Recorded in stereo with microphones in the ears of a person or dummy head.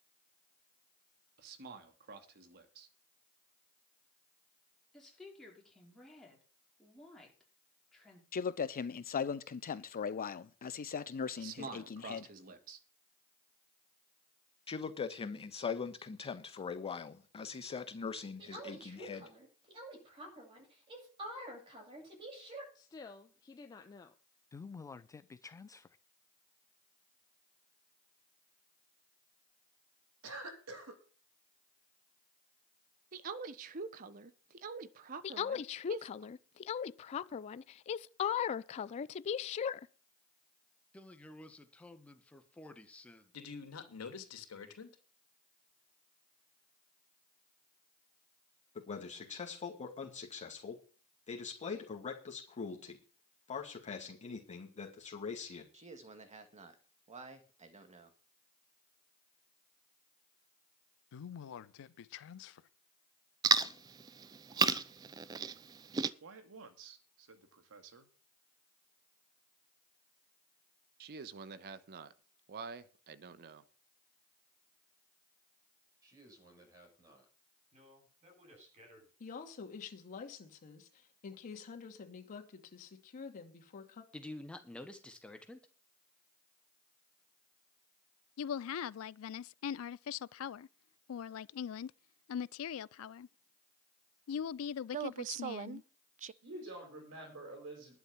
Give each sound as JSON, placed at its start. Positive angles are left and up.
{"t": 1.4, "sound": "a man speaking", "side_deg": -50, "distance_m": 2.5}
{"t": 4.9, "sound": "a woman speaking", "side_deg": 0, "distance_m": 5.0}
{"t": 8.3, "sound": "a man speaking", "side_deg": 40, "distance_m": 0.8}
{"t": 11.4, "sound": "a man speaking", "side_deg": -45, "distance_m": 2.0}
{"t": 14.7, "sound": "a man speaking", "side_deg": 30, "distance_m": 1.2}
{"t": 18.4, "sound": "a woman speaking", "side_deg": -30, "distance_m": 8.0}
{"t": 22.8, "sound": "a woman speaking", "side_deg": 25, "distance_m": 1.0}
{"t": 24.5, "sound": "a man speaking", "side_deg": 15, "distance_m": 0.6}
{"t": 30.2, "sound": "a cough", "side_deg": -85, "distance_m": 3.0}
{"t": 33.1, "sound": "a woman speaking", "side_deg": -40, "distance_m": 1.2}
{"t": 35.2, "sound": "a woman speaking", "side_deg": 40, "distance_m": 0.6}
{"t": 40.9, "sound": "a man speaking", "side_deg": 10, "distance_m": 1.4}
{"t": 43.3, "sound": "a man speaking", "side_deg": 85, "distance_m": 2.5}
{"t": 48.8, "sound": "a man speaking", "side_deg": 35, "distance_m": 2.0}
{"t": 55.7, "sound": "a man speaking", "side_deg": -40, "distance_m": 1.9}
{"t": 61.1, "sound": "a man speaking", "side_deg": 70, "distance_m": 1.0}
{"t": 63.4, "sound": "chewing", "side_deg": -20, "distance_m": 0.6}
{"t": 66.2, "sound": "a man speaking", "side_deg": -80, "distance_m": 2.0}
{"t": 71.0, "sound": "a man speaking", "side_deg": -55, "distance_m": 1.2}
{"t": 76.0, "sound": "a man speaking", "side_deg": -20, "distance_m": 6.5}
{"t": 77.7, "sound": "a man speaking", "side_deg": -35, "distance_m": 8.5}
{"t": 79.2, "sound": "a woman speaking", "side_deg": 50, "distance_m": 2.5}
{"t": 84.1, "sound": "a man speaking", "side_deg": 0, "distance_m": 1.4}
{"t": 88.4, "sound": "a woman speaking", "side_deg": 70, "distance_m": 0.5}
{"t": 94.9, "sound": "a woman speaking", "side_deg": -45, "distance_m": 0.6}
{"t": 96.4, "sound": "a woman speaking", "side_deg": -70, "distance_m": 4.5}